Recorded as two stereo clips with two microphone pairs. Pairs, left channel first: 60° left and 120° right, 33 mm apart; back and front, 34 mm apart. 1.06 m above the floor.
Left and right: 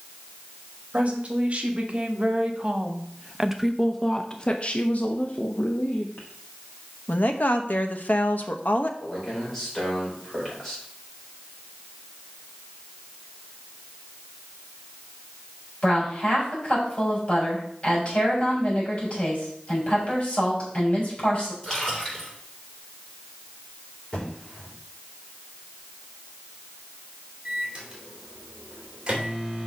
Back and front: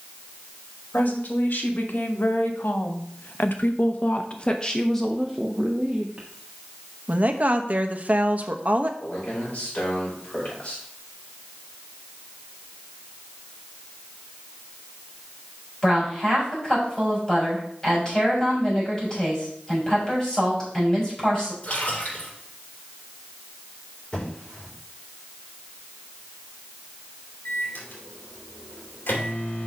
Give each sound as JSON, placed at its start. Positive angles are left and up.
{"t": 0.9, "sound": "a woman speaking", "azimuth_deg": -165, "distance_m": 1.8}
{"t": 7.1, "sound": "a woman speaking", "azimuth_deg": 35, "distance_m": 0.9}
{"t": 9.0, "sound": "a man speaking", "azimuth_deg": 135, "distance_m": 5.0}
{"t": 15.8, "sound": "a woman speaking", "azimuth_deg": 110, "distance_m": 4.5}
{"t": 21.6, "sound": "a splash", "azimuth_deg": 130, "distance_m": 5.0}
{"t": 24.1, "sound": "an explosion", "azimuth_deg": 120, "distance_m": 4.5}
{"t": 27.4, "sound": "a microwave", "azimuth_deg": 175, "distance_m": 3.0}